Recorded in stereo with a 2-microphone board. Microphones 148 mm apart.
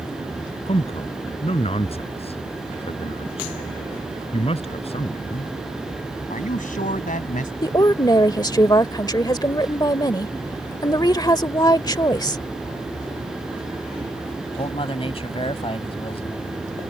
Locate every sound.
0.7 s a man speaking: 40° left (ahead or behind)
6.3 s a man speaking: 65° left (ahead or behind)
7.6 s a woman speaking: 25° left (ahead or behind)
14.6 s a man speaking: 40° left (ahead or behind)